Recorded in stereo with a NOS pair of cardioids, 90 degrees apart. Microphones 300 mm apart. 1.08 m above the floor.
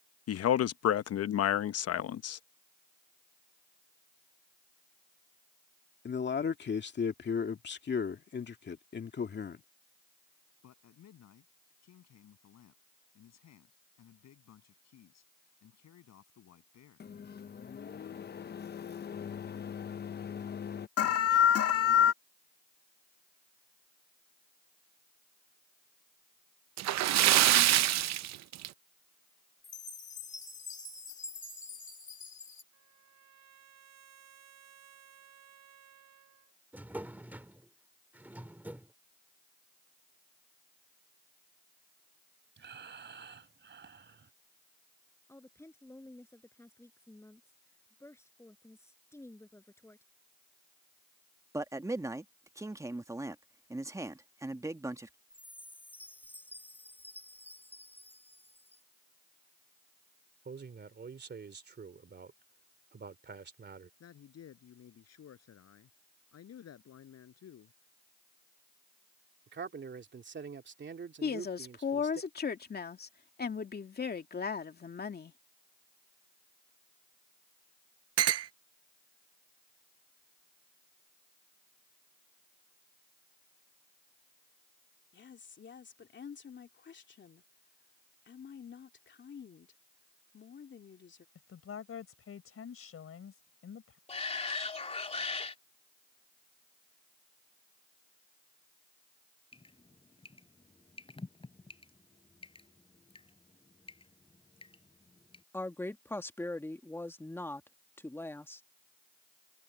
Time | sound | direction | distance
0.3 | a man speaking | 60° left | ?
6.0 | a man speaking | 40° left | ?
10.6 | a man speaking | 65° left | ?
17.0 | a microwave | 35° left | ?
21.0 | an alarm | 60° left | ?
26.8 | a splash | 70° right | ?
29.6 | a chime | 30° left | ?
32.7 | a trumpet | 65° right | ?
36.7 | a drawer | 5° right | ?
42.6 | breathing | 40° right | ?
45.3 | a woman speaking | 10° left | ?
51.5 | a man speaking | 10° right | ?
55.3 | a chime | 5° left | ?
60.5 | a man speaking | 35° right | ?
64.0 | a man speaking | 60° left | ?
69.5 | a man speaking | 40° right | ?
71.2 | a woman speaking | 35° left | ?
78.2 | a clink | 60° right | ?
85.1 | a woman speaking | 40° left | ?
91.3 | a woman speaking | 50° left | ?
94.1 | a shout | 20° left | ?
99.5 | dripping | 20° left | ?
105.5 | a woman speaking | 10° left | ?